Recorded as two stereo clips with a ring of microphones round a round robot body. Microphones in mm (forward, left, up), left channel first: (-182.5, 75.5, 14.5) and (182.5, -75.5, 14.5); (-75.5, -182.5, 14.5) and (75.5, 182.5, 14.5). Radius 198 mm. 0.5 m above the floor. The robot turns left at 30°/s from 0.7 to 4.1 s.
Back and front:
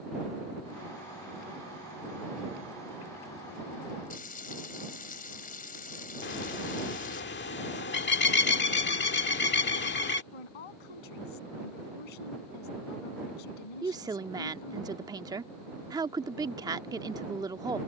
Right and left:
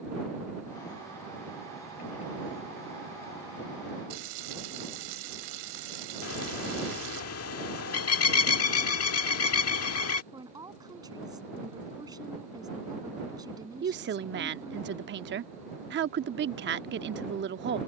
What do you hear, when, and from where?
4.1 s frying: 90° left
6.2 s a bird: 150° right
10.3 s a woman speaking: 150° left
13.8 s a woman speaking: 50° left